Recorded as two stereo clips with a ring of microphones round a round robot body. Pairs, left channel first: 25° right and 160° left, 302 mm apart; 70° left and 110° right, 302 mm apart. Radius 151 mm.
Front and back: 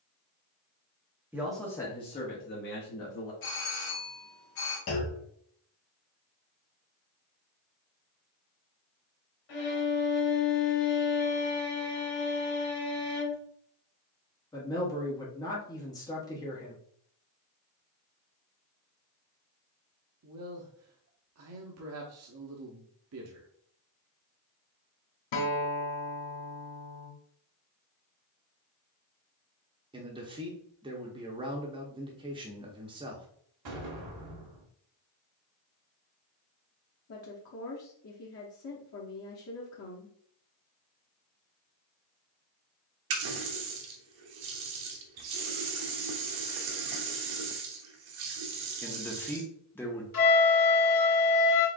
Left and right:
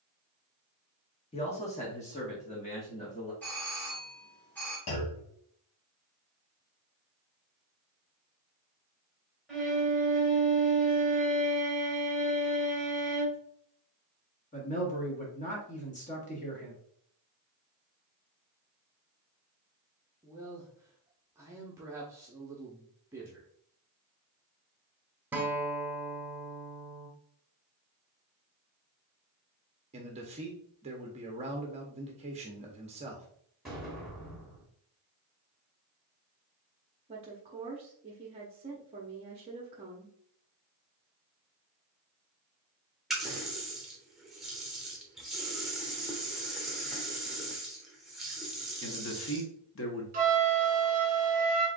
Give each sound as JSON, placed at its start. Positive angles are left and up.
{"t": 1.3, "sound": "a man speaking", "azimuth_deg": 85, "distance_m": 1.1}
{"t": 3.4, "sound": "a doorbell", "azimuth_deg": -15, "distance_m": 1.7}
{"t": 4.9, "sound": "a clunk", "azimuth_deg": 30, "distance_m": 1.6}
{"t": 9.5, "sound": "a violin", "azimuth_deg": -20, "distance_m": 2.0}
{"t": 14.5, "sound": "a man speaking", "azimuth_deg": 40, "distance_m": 1.2}
{"t": 20.2, "sound": "a man speaking", "azimuth_deg": 170, "distance_m": 0.7}
{"t": 25.3, "sound": "a guitar", "azimuth_deg": -30, "distance_m": 1.2}
{"t": 29.9, "sound": "a man speaking", "azimuth_deg": -150, "distance_m": 0.8}
{"t": 33.6, "sound": "an explosion", "azimuth_deg": 160, "distance_m": 2.0}
{"t": 37.1, "sound": "a woman speaking", "azimuth_deg": -45, "distance_m": 0.8}
{"t": 43.1, "sound": "a running tap", "azimuth_deg": 160, "distance_m": 1.0}
{"t": 48.8, "sound": "a man speaking", "azimuth_deg": 60, "distance_m": 1.0}
{"t": 50.1, "sound": "a flute", "azimuth_deg": -50, "distance_m": 1.9}